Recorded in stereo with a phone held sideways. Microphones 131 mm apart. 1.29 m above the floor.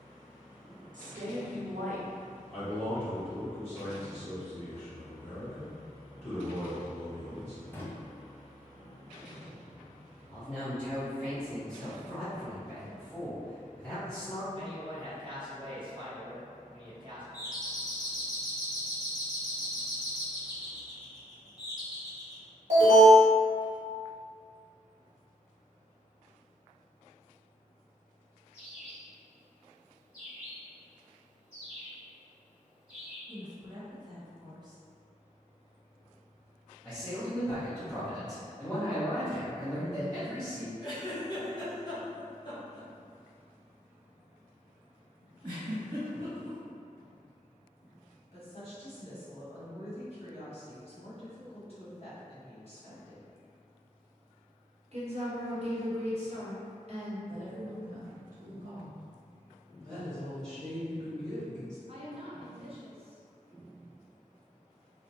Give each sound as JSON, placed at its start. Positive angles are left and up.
{"t": 0.9, "sound": "a woman speaking", "side_deg": -65, "distance_m": 0.9}
{"t": 2.5, "sound": "a man speaking", "side_deg": 15, "distance_m": 1.3}
{"t": 7.7, "sound": "a drawer", "side_deg": 15, "distance_m": 0.6}
{"t": 10.3, "sound": "a man speaking", "side_deg": 5, "distance_m": 0.7}
{"t": 14.5, "sound": "a man speaking", "side_deg": -35, "distance_m": 1.0}
{"t": 17.3, "sound": "a doorbell", "side_deg": 30, "distance_m": 0.6}
{"t": 22.7, "sound": "an alarm", "side_deg": -55, "distance_m": 1.4}
{"t": 28.5, "sound": "a bird", "side_deg": -5, "distance_m": 1.2}
{"t": 33.3, "sound": "a woman speaking", "side_deg": -30, "distance_m": 1.0}
{"t": 36.8, "sound": "a man speaking", "side_deg": 5, "distance_m": 0.8}
{"t": 40.8, "sound": "a giggle", "side_deg": 30, "distance_m": 0.6}
{"t": 45.4, "sound": "a giggle", "side_deg": -80, "distance_m": 1.3}
{"t": 48.3, "sound": "a woman speaking", "side_deg": 45, "distance_m": 1.3}
{"t": 54.9, "sound": "a woman speaking", "side_deg": -50, "distance_m": 0.9}
{"t": 57.3, "sound": "a woman speaking", "side_deg": -75, "distance_m": 0.6}
{"t": 59.8, "sound": "a woman speaking", "side_deg": 5, "distance_m": 1.4}
{"t": 61.9, "sound": "a woman speaking", "side_deg": -45, "distance_m": 0.6}